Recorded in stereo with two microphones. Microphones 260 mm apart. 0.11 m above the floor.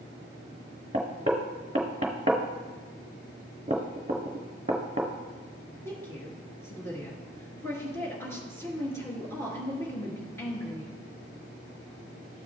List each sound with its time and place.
0.9 s knocking: 25° right (ahead or behind), 1.2 m
5.8 s a woman speaking: 10° left (ahead or behind), 2.0 m